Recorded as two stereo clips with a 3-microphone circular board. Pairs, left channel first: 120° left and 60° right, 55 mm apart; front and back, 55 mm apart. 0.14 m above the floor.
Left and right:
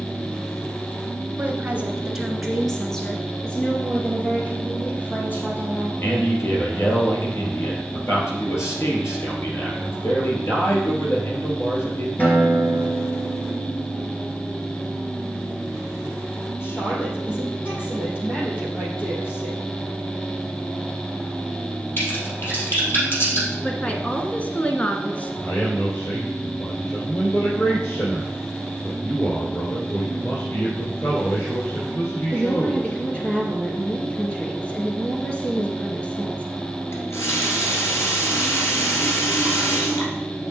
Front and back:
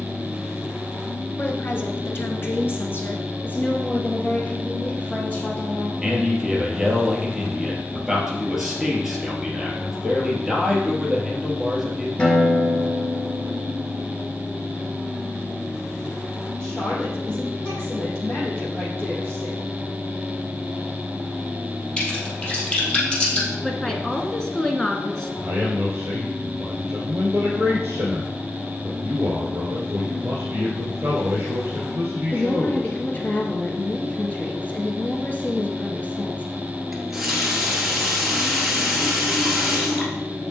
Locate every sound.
1.4 s a woman speaking: 25° right, 1.5 m; by 5.9 s 65° left, 4 m
6.0 s a man speaking: 95° left, 3 m
12.2 s a guitar: 70° left, 2 m
16.6 s a woman speaking: 75° left, 4 m
22.0 s a crack: 75° left, 3.5 m
23.6 s a woman speaking: 70° left, 1.3 m
25.4 s a man speaking: 140° left, 3 m
32.3 s a woman speaking: 55° left, 2.5 m
36.9 s a running tap: 95° left, 2.0 m